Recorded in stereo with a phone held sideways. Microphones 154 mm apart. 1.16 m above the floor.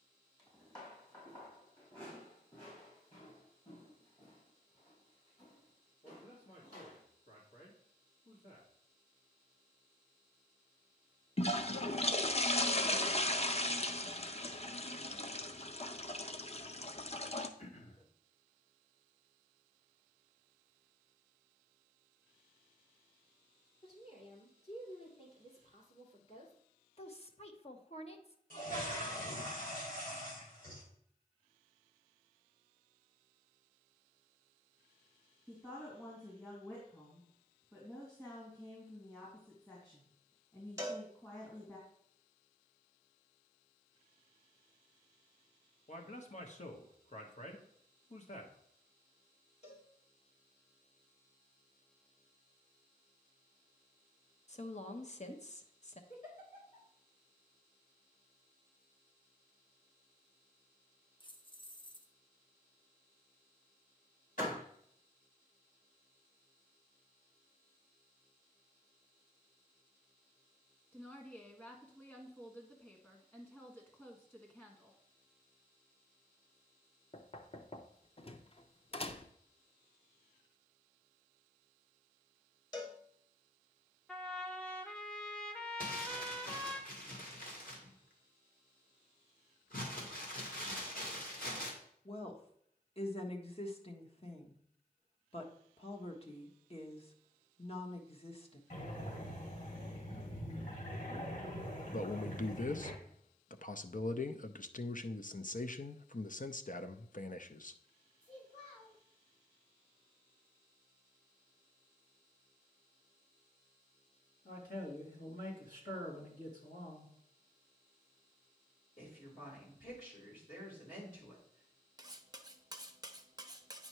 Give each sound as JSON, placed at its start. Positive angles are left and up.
{"t": 0.4, "sound": "footsteps", "side_deg": 25, "distance_m": 2.5}
{"t": 6.0, "sound": "a man speaking", "side_deg": 65, "distance_m": 1.9}
{"t": 11.4, "sound": "a toilet flushing", "side_deg": 40, "distance_m": 0.5}
{"t": 17.6, "sound": "throat clearing", "side_deg": 40, "distance_m": 1.0}
{"t": 23.8, "sound": "a woman speaking", "side_deg": 45, "distance_m": 3.5}
{"t": 27.0, "sound": "a woman speaking", "side_deg": 45, "distance_m": 0.9}
{"t": 28.5, "sound": "a toilet flushing", "side_deg": 60, "distance_m": 2.5}
{"t": 35.5, "sound": "a woman speaking", "side_deg": 25, "distance_m": 2.5}
{"t": 40.8, "sound": "a cowbell", "side_deg": -20, "distance_m": 1.0}
{"t": 45.9, "sound": "a man speaking", "side_deg": 50, "distance_m": 1.2}
{"t": 49.6, "sound": "a cowbell", "side_deg": 50, "distance_m": 2.0}
{"t": 54.5, "sound": "a woman speaking", "side_deg": 45, "distance_m": 0.9}
{"t": 56.1, "sound": "a giggle", "side_deg": 55, "distance_m": 2.5}
{"t": 61.2, "sound": "keys jangling", "side_deg": 30, "distance_m": 0.7}
{"t": 64.4, "sound": "a door slam", "side_deg": 60, "distance_m": 2.5}
{"t": 70.9, "sound": "a woman speaking", "side_deg": 15, "distance_m": 1.7}
{"t": 77.1, "sound": "knocking", "side_deg": 40, "distance_m": 0.5}
{"t": 82.7, "sound": "a cowbell", "side_deg": 25, "distance_m": 1.0}
{"t": 84.1, "sound": "a trumpet", "side_deg": 5, "distance_m": 0.7}
{"t": 85.8, "sound": "crumpling", "side_deg": 65, "distance_m": 1.8}
{"t": 92.0, "sound": "a woman speaking", "side_deg": 40, "distance_m": 1.2}
{"t": 98.7, "sound": "breathing", "side_deg": 60, "distance_m": 3.0}
{"t": 101.9, "sound": "a man speaking", "side_deg": 60, "distance_m": 0.5}
{"t": 108.2, "sound": "a child speaking", "side_deg": 40, "distance_m": 4.0}
{"t": 114.5, "sound": "a man speaking", "side_deg": 60, "distance_m": 2.5}
{"t": 119.0, "sound": "a woman speaking", "side_deg": 60, "distance_m": 4.0}
{"t": 122.0, "sound": "cutlery clinking", "side_deg": -25, "distance_m": 0.5}